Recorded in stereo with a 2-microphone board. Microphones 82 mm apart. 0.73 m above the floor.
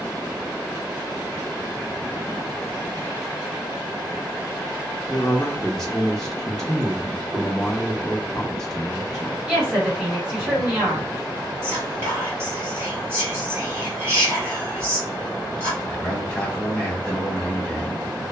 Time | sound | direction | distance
5.1 | a man speaking | 10° left (ahead or behind) | 0.6 m
9.5 | a woman speaking | 15° right (ahead or behind) | 1.6 m
11.6 | whispering | 30° right (ahead or behind) | 1.9 m
15.8 | a man speaking | 20° left (ahead or behind) | 1.0 m